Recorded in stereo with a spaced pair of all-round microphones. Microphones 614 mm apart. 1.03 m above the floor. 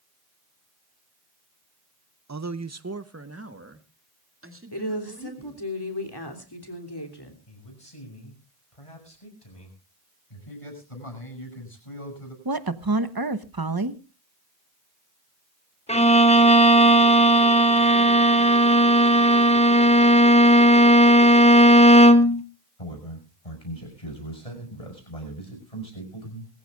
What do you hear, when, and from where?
2.3 s a man speaking: 30° right (ahead or behind), 0.6 m; by 5.7 s 20° right (ahead or behind), 3.5 m
4.7 s a woman speaking: 40° left (ahead or behind), 3.5 m
7.5 s a man speaking: 60° left (ahead or behind), 7 m
10.3 s a man speaking: 60° left (ahead or behind), 9 m
12.4 s a woman speaking: 35° right (ahead or behind), 1.2 m
15.9 s a violin: 10° left (ahead or behind), 0.9 m
22.8 s a man speaking: 70° left (ahead or behind), 6.5 m